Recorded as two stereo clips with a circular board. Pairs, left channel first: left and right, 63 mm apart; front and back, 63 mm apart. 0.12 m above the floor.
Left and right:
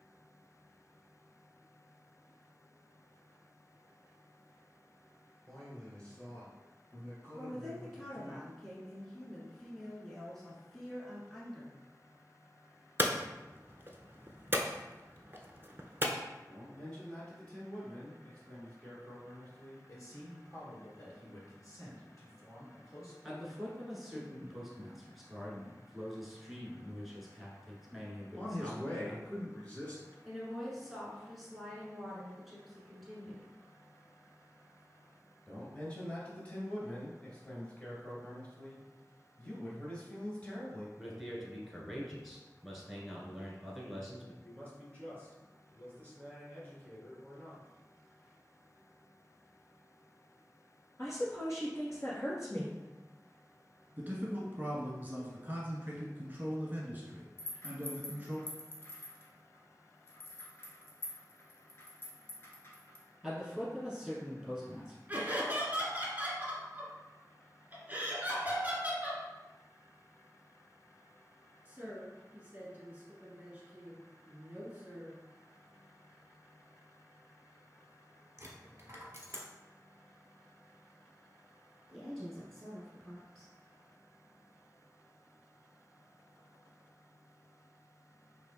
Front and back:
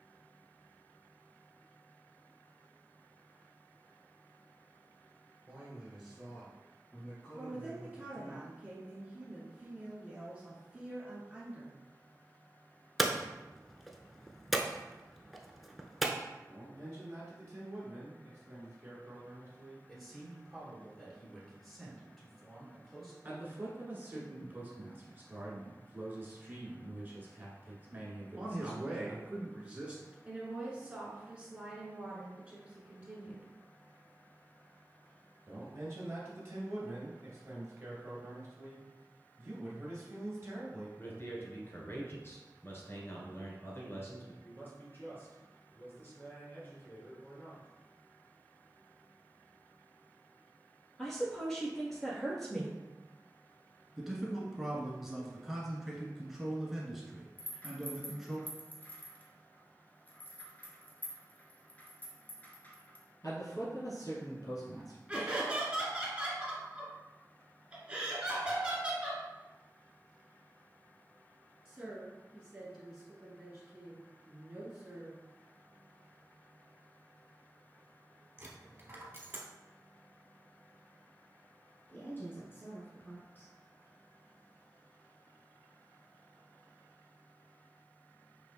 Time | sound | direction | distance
5.5 | a man speaking | straight behind | 1.8 m
7.4 | a woman speaking | 160° left | 1.1 m
13.0 | hammering | 95° right | 0.5 m
16.5 | a man speaking | 145° left | 1.6 m
19.9 | a man speaking | 90° left | 1.9 m
23.2 | a man speaking | 175° right | 1.2 m
28.4 | a man speaking | 135° left | 1.5 m
30.2 | a woman speaking | 175° right | 1.4 m
35.5 | a man speaking | 155° left | 1.7 m
41.0 | a man speaking | 5° left | 1.3 m
44.4 | a man speaking | 35° left | 2 m
51.0 | a woman speaking | 85° left | 1.7 m
54.0 | a man speaking | 100° right | 1.1 m
57.4 | a rattle | 55° left | 0.9 m
63.2 | a man speaking | 5° left | 2 m
65.1 | laughter | 125° right | 1.4 m
71.7 | a woman speaking | 120° right | 1.3 m
78.4 | a dropped coin | 135° right | 1.2 m
81.9 | a woman speaking | 5° left | 1.2 m